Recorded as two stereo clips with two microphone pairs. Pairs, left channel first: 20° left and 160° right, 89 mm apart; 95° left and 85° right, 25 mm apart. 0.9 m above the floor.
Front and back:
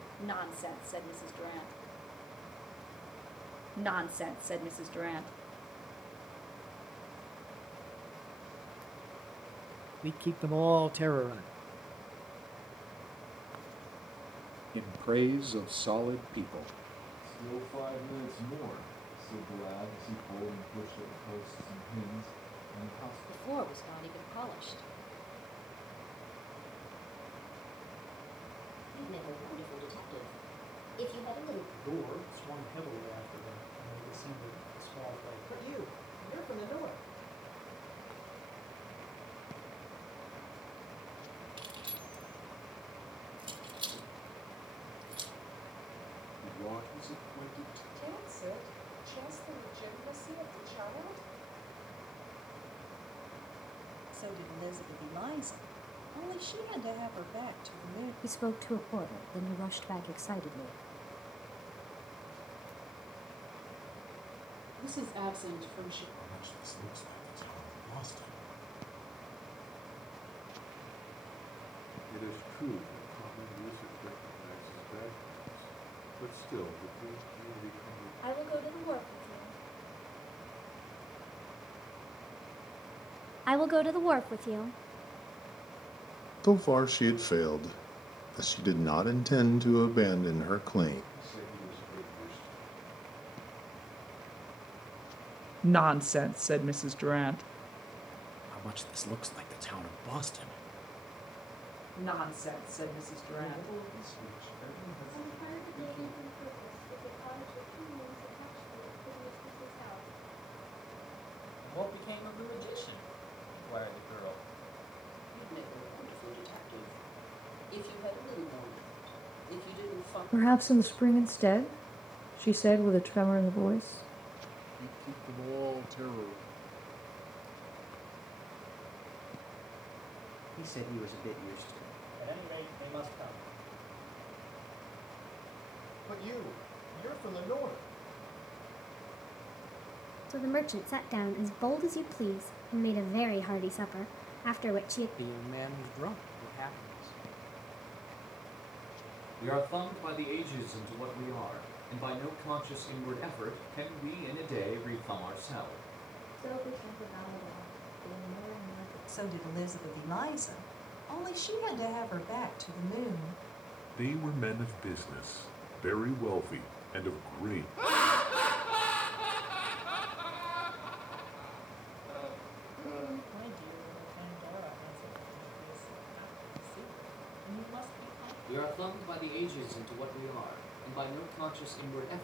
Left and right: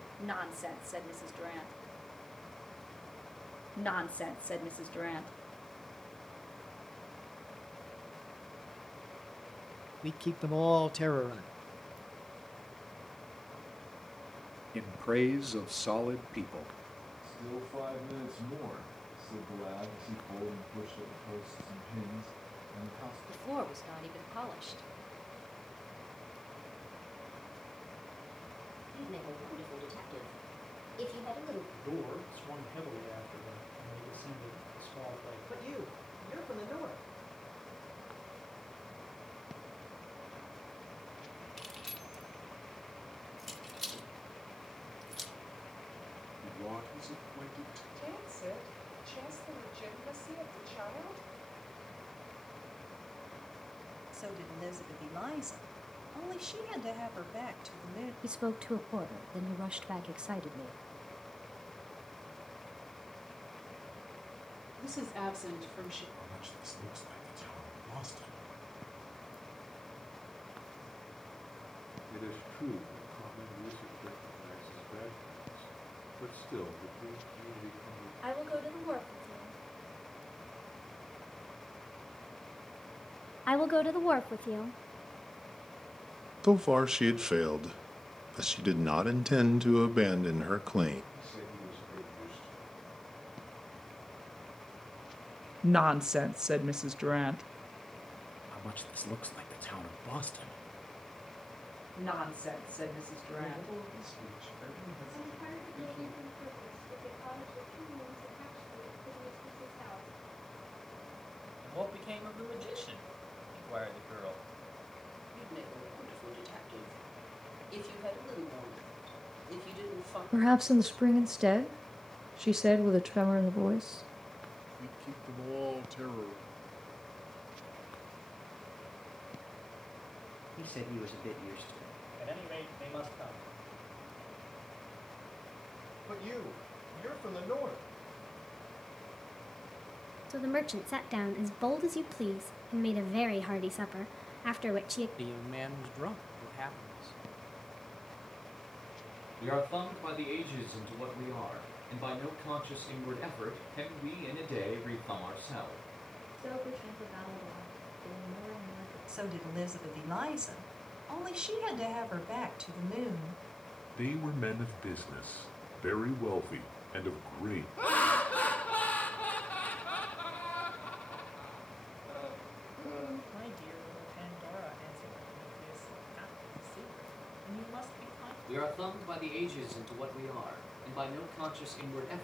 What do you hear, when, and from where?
0.2 s a woman speaking: 5° left, 2.0 m
3.8 s a woman speaking: 125° left, 1.4 m
10.0 s a man speaking: 155° left, 0.5 m
14.7 s a man speaking: 170° right, 1.1 m
17.2 s a man speaking: 20° right, 3 m
23.3 s a woman speaking: 5° left, 2 m
28.9 s a woman speaking: 30° left, 8 m
31.7 s a man speaking: 80° left, 5.5 m
35.5 s a man speaking: 45° left, 3 m
41.6 s keys jangling: straight behind, 1.4 m
46.4 s a man speaking: 20° left, 5 m
48.0 s a woman speaking: 155° left, 5 m
54.1 s a woman speaking: 160° right, 1.9 m
58.2 s a woman speaking: 30° right, 1.0 m
64.8 s a woman speaking: 170° left, 2.5 m
66.2 s a man speaking: 5° right, 7 m
72.1 s a man speaking: 80° left, 2.5 m
78.2 s a woman speaking: 10° left, 3.5 m
83.5 s a woman speaking: 120° left, 0.8 m
86.4 s a man speaking: 15° right, 0.8 m
91.1 s a man speaking: 35° left, 5 m
95.6 s a woman speaking: 95° right, 0.6 m
98.5 s a man speaking: 105° left, 1.2 m
102.0 s a woman speaking: 55° left, 6.5 m
103.3 s a man speaking: 5° left, 5 m
105.1 s a woman speaking: 50° left, 8 m
111.6 s a man speaking: 10° right, 4.5 m
115.3 s a woman speaking: 15° left, 5 m
120.3 s a woman speaking: 15° right, 0.7 m
124.8 s a man speaking: 165° right, 1.1 m
130.6 s a man speaking: 80° left, 1.7 m
132.2 s a man speaking: 155° left, 5 m
136.1 s a man speaking: 40° left, 4.5 m
140.3 s a woman speaking: 5° left, 0.8 m
145.2 s a man speaking: 35° left, 0.8 m
149.4 s a man speaking: 85° left, 5.5 m
156.4 s a woman speaking: 20° right, 3.5 m
159.1 s a woman speaking: 20° right, 2.5 m
163.9 s a man speaking: 90° left, 1.9 m
167.8 s laughter: 95° left, 1.4 m
173.3 s a woman speaking: 175° left, 4 m
178.5 s a man speaking: 10° left, 7 m